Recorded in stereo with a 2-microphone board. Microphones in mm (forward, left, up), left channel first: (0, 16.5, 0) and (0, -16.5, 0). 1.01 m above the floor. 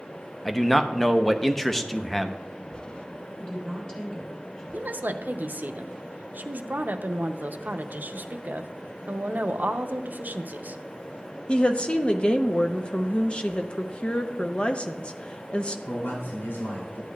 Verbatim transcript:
I do not know what interest you have. I do not take it. You must let Peggy see them. She was brought up in one of those cottages you speak of, and will know all their deficiencies. He had seen the game warden from whom she had procured her license, and for once in his life,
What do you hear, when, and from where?
0.5 s a man speaking: 10° left (ahead or behind), 0.6 m
3.4 s a woman speaking: 20° left (ahead or behind), 3.5 m
4.7 s a woman speaking: 55° right (ahead or behind), 0.6 m
11.5 s a woman speaking: 30° left (ahead or behind), 0.7 m
15.9 s a man speaking: 90° left, 3 m